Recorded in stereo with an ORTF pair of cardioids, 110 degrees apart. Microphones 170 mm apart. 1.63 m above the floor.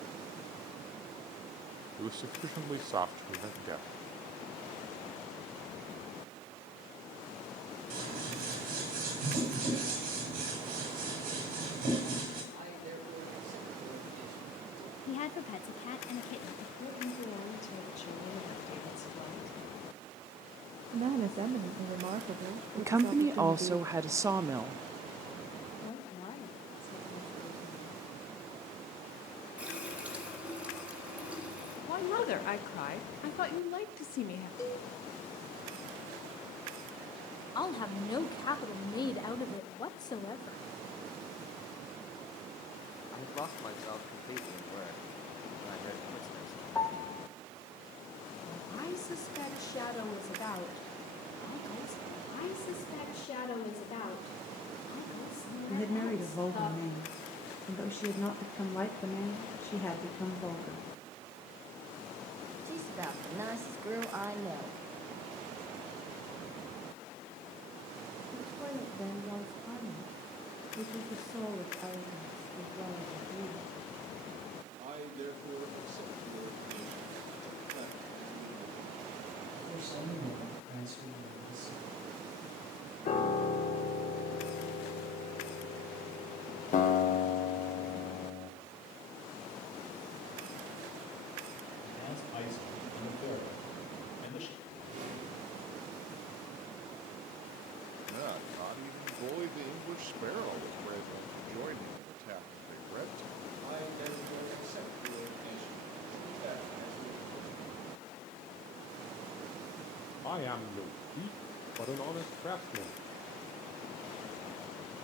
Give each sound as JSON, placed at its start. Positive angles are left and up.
{"t": 2.0, "sound": "a man speaking", "azimuth_deg": -25, "distance_m": 0.5}
{"t": 7.9, "sound": "scissors", "azimuth_deg": -60, "distance_m": 7.5}
{"t": 12.5, "sound": "a man speaking", "azimuth_deg": -55, "distance_m": 6.5}
{"t": 15.1, "sound": "a woman speaking", "azimuth_deg": 45, "distance_m": 0.6}
{"t": 16.8, "sound": "a woman speaking", "azimuth_deg": 45, "distance_m": 2.5}
{"t": 20.9, "sound": "a woman speaking", "azimuth_deg": -40, "distance_m": 0.6}
{"t": 22.8, "sound": "a woman speaking", "azimuth_deg": -20, "distance_m": 0.6}
{"t": 25.8, "sound": "a woman speaking", "azimuth_deg": 30, "distance_m": 1.8}
{"t": 29.6, "sound": "a running tap", "azimuth_deg": -10, "distance_m": 4.0}
{"t": 31.9, "sound": "a woman speaking", "azimuth_deg": 65, "distance_m": 1.0}
{"t": 34.6, "sound": "a cowbell", "azimuth_deg": 20, "distance_m": 4.5}
{"t": 37.5, "sound": "a woman speaking", "azimuth_deg": 25, "distance_m": 1.1}
{"t": 43.1, "sound": "a man speaking", "azimuth_deg": 20, "distance_m": 1.1}
{"t": 46.8, "sound": "a piano", "azimuth_deg": 15, "distance_m": 1.4}
{"t": 48.5, "sound": "a woman speaking", "azimuth_deg": 20, "distance_m": 1.8}
{"t": 52.0, "sound": "a woman speaking", "azimuth_deg": 45, "distance_m": 4.5}
{"t": 55.7, "sound": "a woman speaking", "azimuth_deg": 15, "distance_m": 1.4}
{"t": 62.6, "sound": "a woman speaking", "azimuth_deg": -15, "distance_m": 1.8}
{"t": 68.3, "sound": "a woman speaking", "azimuth_deg": 0, "distance_m": 1.4}
{"t": 74.8, "sound": "a man speaking", "azimuth_deg": -45, "distance_m": 3.0}
{"t": 79.5, "sound": "a man speaking", "azimuth_deg": -60, "distance_m": 7.5}
{"t": 83.0, "sound": "a piano", "azimuth_deg": 50, "distance_m": 4.5}
{"t": 86.7, "sound": "a guitar", "azimuth_deg": 50, "distance_m": 1.4}
{"t": 91.8, "sound": "a man speaking", "azimuth_deg": 45, "distance_m": 5.5}
{"t": 94.6, "sound": "a whoosh", "azimuth_deg": -50, "distance_m": 4.0}
{"t": 98.1, "sound": "a man speaking", "azimuth_deg": -55, "distance_m": 0.7}
{"t": 103.6, "sound": "a man speaking", "azimuth_deg": -50, "distance_m": 5.5}
{"t": 110.2, "sound": "a man speaking", "azimuth_deg": 20, "distance_m": 0.8}